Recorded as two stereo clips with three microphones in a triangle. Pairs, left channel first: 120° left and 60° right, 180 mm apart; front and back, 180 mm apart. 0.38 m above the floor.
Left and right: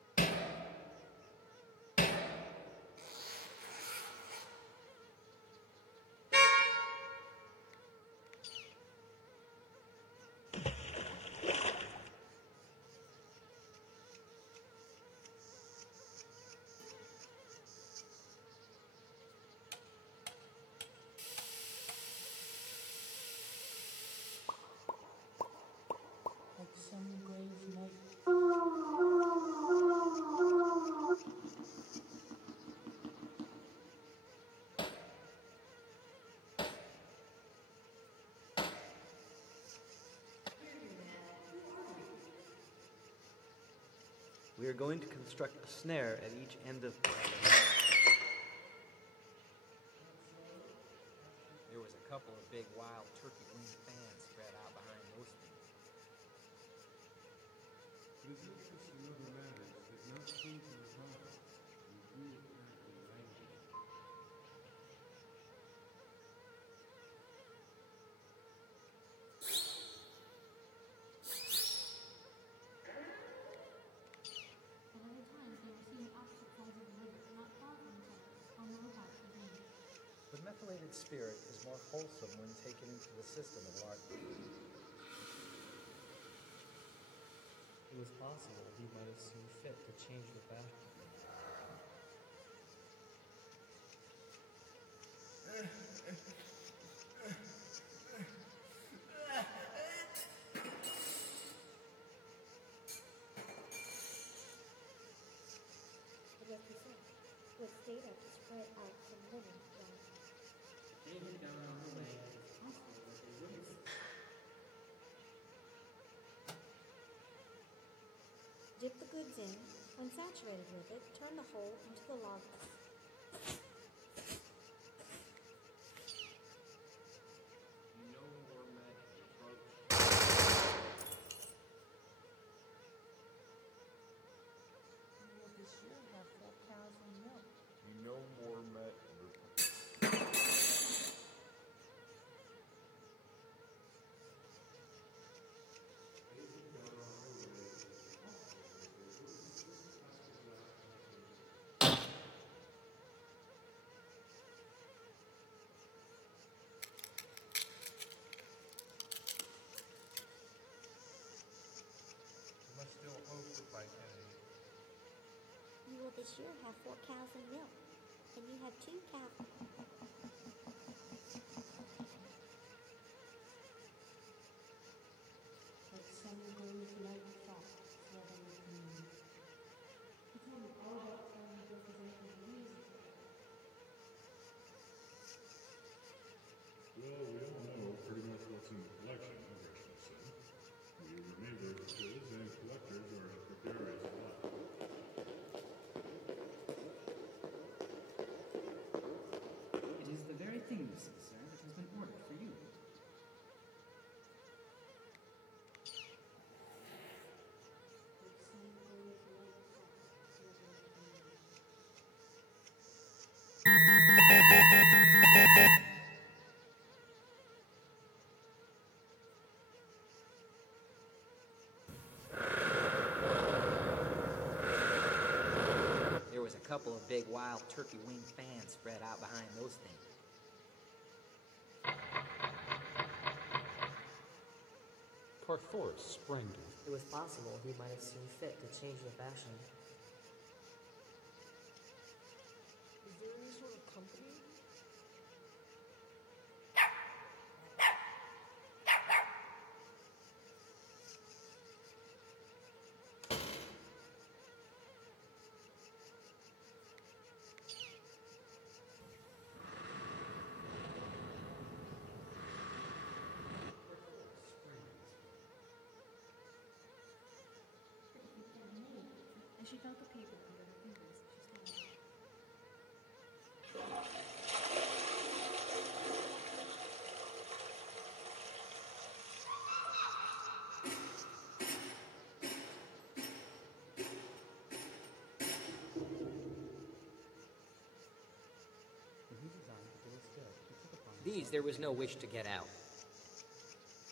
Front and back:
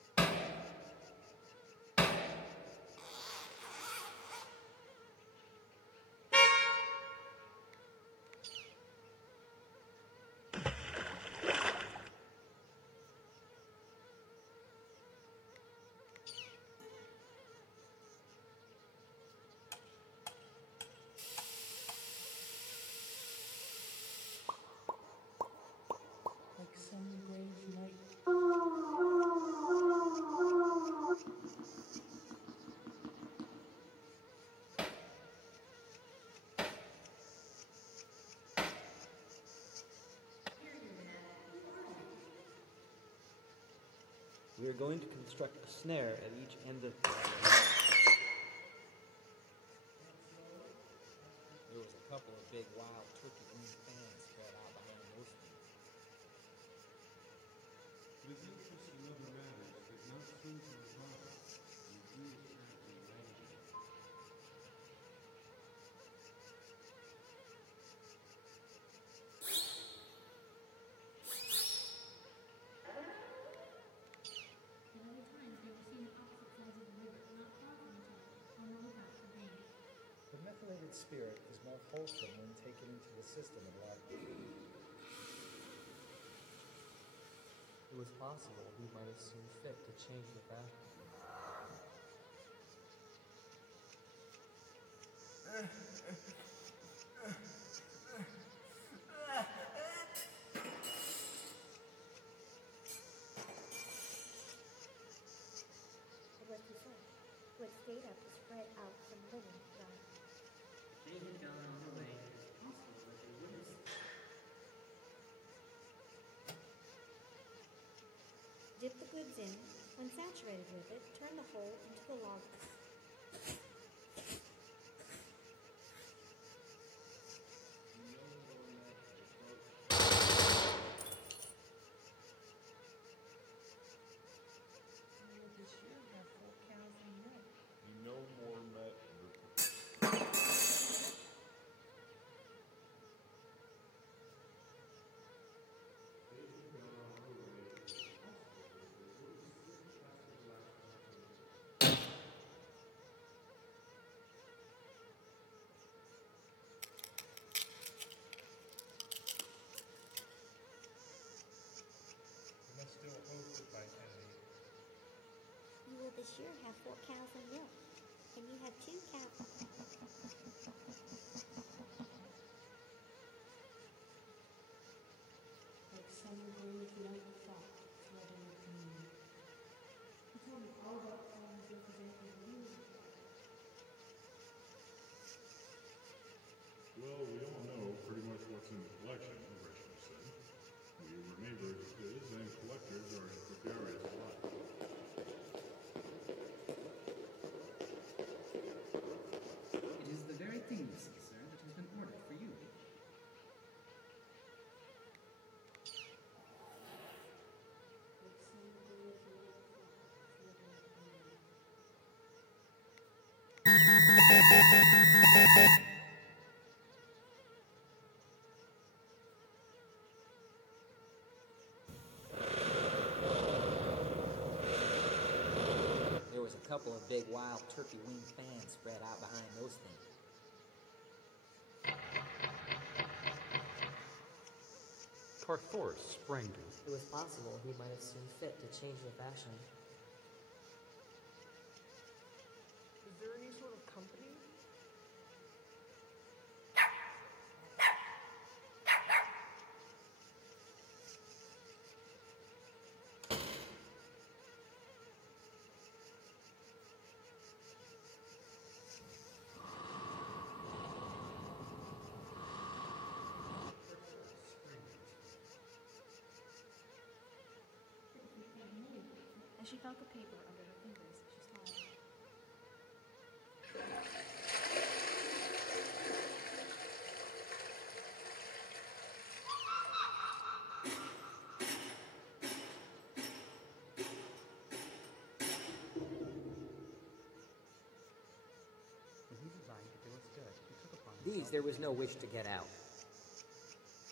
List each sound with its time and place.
0.2 s hammering: 85° left, 2.5 m
3.0 s a zipper: 85° right, 3 m
6.3 s a car horn: 85° right, 4 m
10.5 s a splash: 95° left, 0.7 m
16.8 s a guitar: 105° right, 5.5 m
19.7 s cutlery clinking: 75° right, 1.0 m
21.2 s frying: 40° right, 7 m
24.5 s a pop: 135° left, 1.2 m
26.6 s a woman speaking: 5° right, 2 m
28.3 s an alarm: 115° right, 0.6 m
31.3 s tapping: 115° right, 4.5 m
34.8 s hammering: 100° left, 1.1 m
40.6 s a woman speaking: 25° right, 5.5 m
44.6 s a man speaking: 155° right, 1.1 m
47.0 s a door slam: 115° left, 1.3 m
50.0 s a man speaking: 30° right, 8.5 m
51.7 s a man speaking: 35° left, 1.2 m
58.2 s a man speaking: 45° right, 3 m
63.7 s a piano: 165° right, 7.5 m
69.4 s a siren: 80° right, 5.5 m
72.8 s a squeak: 110° left, 3 m
74.9 s a woman speaking: 5° left, 3 m
80.3 s a man speaking: 155° right, 1.5 m
84.1 s a toilet flushing: 145° right, 7 m
87.9 s a man speaking: 120° left, 1.9 m
90.8 s a cat meowing: 100° left, 2.5 m
95.5 s crying: 75° right, 2 m
100.1 s a clunk: 145° left, 5 m
102.9 s a clunk: 140° left, 2 m
106.4 s a woman speaking: 100° right, 1.3 m
110.9 s a man speaking: 30° right, 4.5 m
113.9 s a door slam: 50° right, 5.5 m
116.5 s a microwave: 30° left, 1.3 m
118.8 s a woman speaking: 165° left, 1.2 m
122.5 s footsteps: 175° right, 2 m; by 126.2 s 10° right, 3.5 m
127.9 s a man speaking: 150° right, 3.5 m
129.9 s a gunshot: 15° right, 0.9 m
135.2 s a woman speaking: 170° right, 1.8 m
137.8 s a man speaking: 125° right, 1.3 m
139.6 s a clunk: 105° left, 2.5 m
146.1 s a man speaking: 80° right, 9.5 m
151.8 s breaking glass: 25° left, 1.1 m
156.8 s a crack: 135° left, 1.1 m
162.7 s a man speaking: 15° left, 2.5 m
165.9 s a woman speaking: 20° right, 1.0 m
169.4 s tapping: 170° right, 5 m
175.9 s a woman speaking: 130° right, 3.5 m
180.3 s a woman speaking: 45° right, 7.5 m
186.9 s a man speaking: 125° left, 3 m
193.7 s running footsteps: 110° right, 8 m; by 199.9 s 140° right, 7 m
200.0 s a man speaking: 20° right, 3 m
206.3 s a zipper: 115° left, 3 m
208.2 s a woman speaking: 130° right, 5 m
213.7 s an alarm: 5° left, 0.5 m
221.9 s breathing: 140° right, 0.6 m
226.3 s a man speaking: 140° right, 1.1 m
231.8 s ticking: 40° left, 2.0 m
235.4 s a man speaking: 105° left, 1.1 m
236.8 s a man speaking: 15° right, 1.5 m
243.1 s a woman speaking: 80° left, 1.6 m
246.8 s a dog barking: 160° left, 0.9 m
253.2 s a door slam: 145° left, 1.2 m
259.0 s breathing: 60° right, 1.1 m
263.8 s a man speaking: 20° right, 4.5 m
268.1 s a woman speaking: 50° right, 7 m
269.6 s a woman speaking: 95° left, 2.5 m
273.6 s a toilet flushing: 15° right, 0.7 m
279.4 s a scream: 95° right, 5.5 m
280.8 s a rattle: 160° left, 5.5 m
285.7 s knocking: 45° right, 4.5 m
289.3 s a man speaking: 80° right, 1.2 m
291.2 s a man speaking: 30° left, 0.8 m